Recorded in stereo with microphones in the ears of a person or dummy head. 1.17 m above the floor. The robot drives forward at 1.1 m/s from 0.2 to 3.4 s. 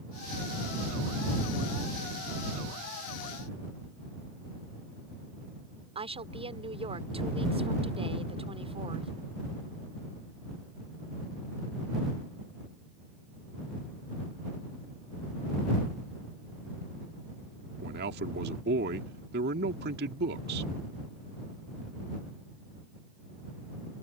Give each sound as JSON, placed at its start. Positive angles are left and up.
{"t": 6.0, "sound": "a woman speaking", "side_deg": -30}
{"t": 17.8, "sound": "a man speaking", "side_deg": -60}